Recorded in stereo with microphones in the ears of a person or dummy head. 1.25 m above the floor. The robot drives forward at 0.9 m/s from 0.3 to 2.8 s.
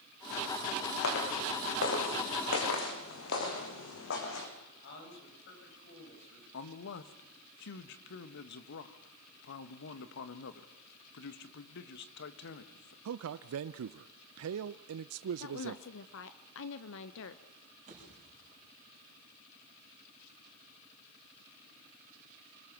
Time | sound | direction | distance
1.0 | footsteps | 75° left (ahead or behind) | 5.5 m
4.8 | a man speaking | 65° left (ahead or behind) | 8.5 m
6.5 | a man speaking | 65° left (ahead or behind) | 1.3 m
13.1 | a man speaking | 85° right | 0.5 m
15.4 | a woman speaking | 70° left (ahead or behind) | 0.9 m
17.9 | a pop | 35° right (ahead or behind) | 6 m